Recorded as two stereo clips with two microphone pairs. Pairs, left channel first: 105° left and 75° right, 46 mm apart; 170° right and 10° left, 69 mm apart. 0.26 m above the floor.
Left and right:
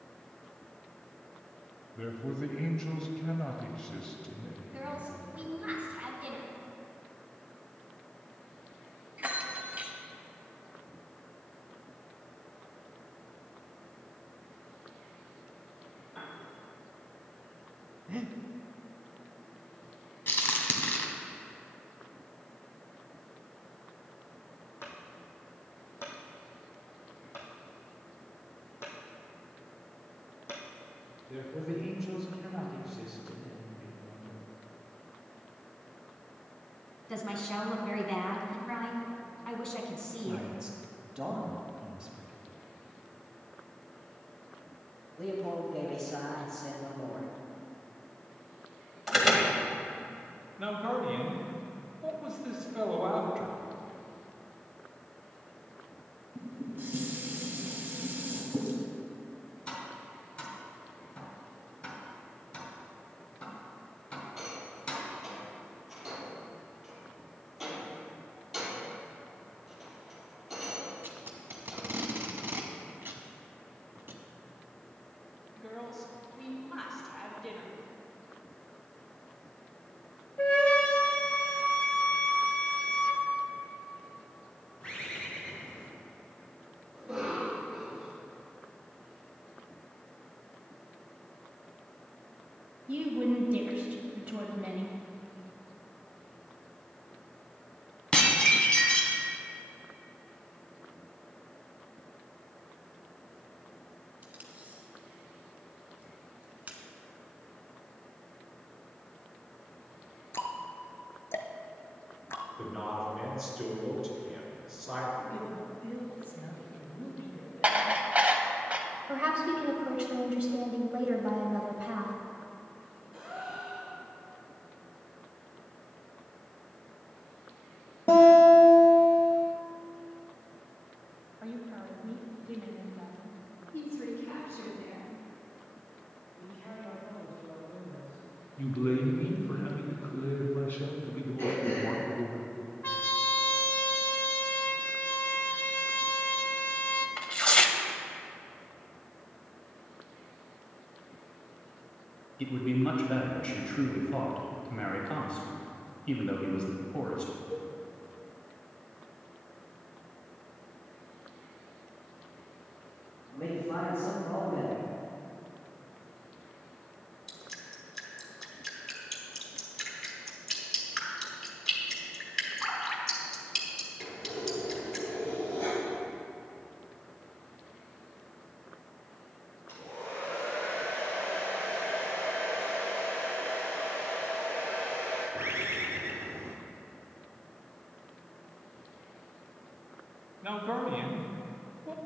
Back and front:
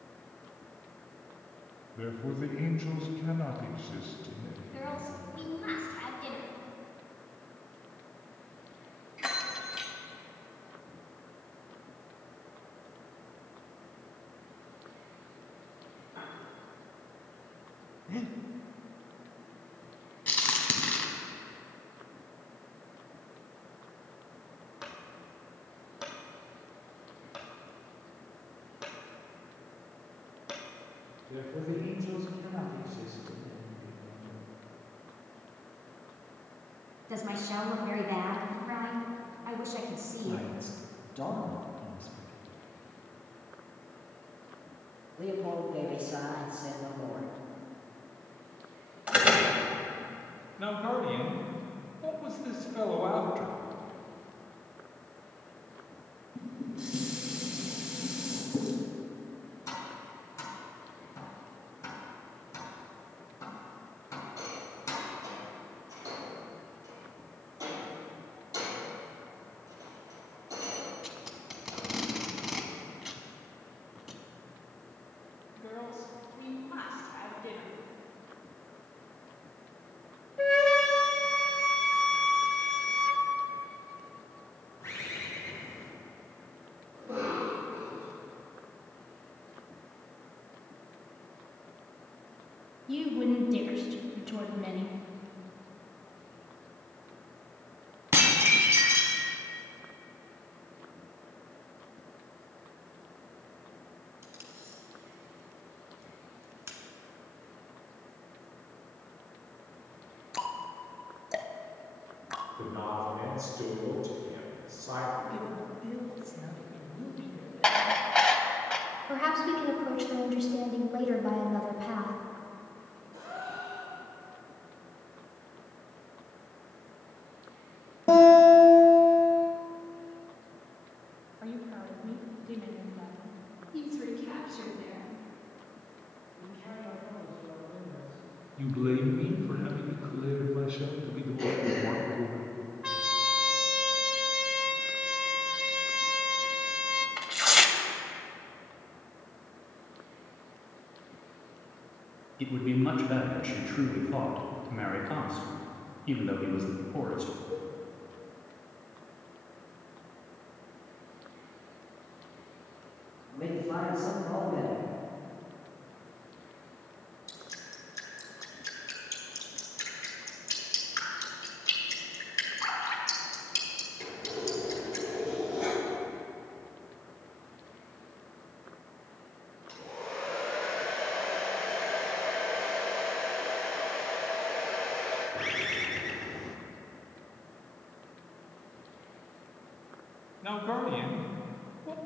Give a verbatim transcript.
Therefore the angels cannot exist today. Girls, we must have dinner. Therefore the angels cannot exist today. Does my shell look very bad? He cried. I wish I could see it. It's dawn, Miss Pretty. Leopold gave a sigh and said no more. Now, Guardian, what was this fellow after? You wouldn't darest, retorted Minnie. The knot of men still looked at him, silently. Perhaps we can approach their understanding later by another path. Are you proud of me? demanded Madam. He's recaptured there. You blame me for having declared myself to be the most remarkable. It would be much better, she truly thought, to marry Coniston, even though he was the poorest. May find something all better. Now, Guardian,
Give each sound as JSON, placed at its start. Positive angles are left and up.
{"t": 1.9, "sound": "a man speaking", "azimuth_deg": 155, "distance_m": 1.0}
{"t": 4.7, "sound": "a woman speaking", "azimuth_deg": -115, "distance_m": 2.0}
{"t": 9.2, "sound": "a bell", "azimuth_deg": -60, "distance_m": 1.2}
{"t": 16.1, "sound": "a piano", "azimuth_deg": 30, "distance_m": 4.0}
{"t": 18.1, "sound": "breathing", "azimuth_deg": -125, "distance_m": 0.7}
{"t": 20.3, "sound": "a crack", "azimuth_deg": 130, "distance_m": 1.0}
{"t": 24.8, "sound": "a clunk", "azimuth_deg": 90, "distance_m": 1.8}
{"t": 31.3, "sound": "a man speaking", "azimuth_deg": 15, "distance_m": 4.0}
{"t": 37.1, "sound": "a woman speaking", "azimuth_deg": 35, "distance_m": 1.8}
{"t": 40.2, "sound": "a man speaking", "azimuth_deg": -135, "distance_m": 1.8}
{"t": 45.2, "sound": "a man speaking", "azimuth_deg": 30, "distance_m": 1.3}
{"t": 49.1, "sound": "an alarm", "azimuth_deg": 5, "distance_m": 1.7}
{"t": 50.6, "sound": "a man speaking", "azimuth_deg": -100, "distance_m": 1.5}
{"t": 56.4, "sound": "dishes clattering", "azimuth_deg": -65, "distance_m": 1.5}
{"t": 59.7, "sound": "tapping", "azimuth_deg": 165, "distance_m": 2.5}
{"t": 64.4, "sound": "a rattle", "azimuth_deg": 15, "distance_m": 3.5}
{"t": 71.0, "sound": "tape being pulled", "azimuth_deg": -75, "distance_m": 1.0}
{"t": 75.6, "sound": "a woman speaking", "azimuth_deg": -170, "distance_m": 1.6}
{"t": 80.4, "sound": "a flute", "azimuth_deg": 120, "distance_m": 0.9}
{"t": 84.8, "sound": "a bird", "azimuth_deg": 165, "distance_m": 2.0}
{"t": 87.0, "sound": "a cough", "azimuth_deg": -5, "distance_m": 2.0}
{"t": 92.9, "sound": "a woman speaking", "azimuth_deg": -75, "distance_m": 1.2}
{"t": 98.1, "sound": "dishes clattering", "azimuth_deg": 40, "distance_m": 1.4}
{"t": 104.2, "sound": "tape being pulled", "azimuth_deg": -25, "distance_m": 1.2}
{"t": 110.3, "sound": "ticking", "azimuth_deg": 90, "distance_m": 0.7}
{"t": 112.6, "sound": "a man speaking", "azimuth_deg": 15, "distance_m": 3.5}
{"t": 115.2, "sound": "a man speaking", "azimuth_deg": 110, "distance_m": 1.7}
{"t": 117.6, "sound": "dishes clattering", "azimuth_deg": -100, "distance_m": 0.9}
{"t": 119.1, "sound": "a woman speaking", "azimuth_deg": -80, "distance_m": 1.1}
{"t": 123.1, "sound": "a gasp", "azimuth_deg": 0, "distance_m": 2.5}
{"t": 128.1, "sound": "a guitar", "azimuth_deg": 140, "distance_m": 1.8}
{"t": 131.4, "sound": "a woman speaking", "azimuth_deg": -55, "distance_m": 1.5}
{"t": 133.7, "sound": "a woman speaking", "azimuth_deg": 105, "distance_m": 3.5}
{"t": 136.3, "sound": "a man speaking", "azimuth_deg": 150, "distance_m": 2.5}
{"t": 138.6, "sound": "a man speaking", "azimuth_deg": 80, "distance_m": 2.0}
{"t": 141.4, "sound": "throat clearing", "azimuth_deg": 110, "distance_m": 4.0}
{"t": 142.8, "sound": "a trumpet", "azimuth_deg": 80, "distance_m": 0.5}
{"t": 147.2, "sound": "tearing paper", "azimuth_deg": 80, "distance_m": 0.6}
{"t": 152.4, "sound": "a man speaking", "azimuth_deg": 135, "distance_m": 1.4}
{"t": 157.5, "sound": "a cowbell", "azimuth_deg": 10, "distance_m": 2.0}
{"t": 163.3, "sound": "a man speaking", "azimuth_deg": 120, "distance_m": 3.0}
{"t": 167.3, "sound": "dripping", "azimuth_deg": -175, "distance_m": 1.8}
{"t": 174.0, "sound": "keys jangling", "azimuth_deg": 90, "distance_m": 4.0}
{"t": 179.7, "sound": "a hair dryer", "azimuth_deg": 120, "distance_m": 4.0}
{"t": 185.3, "sound": "a bird", "azimuth_deg": -85, "distance_m": 1.1}
{"t": 190.4, "sound": "a man speaking", "azimuth_deg": -105, "distance_m": 1.3}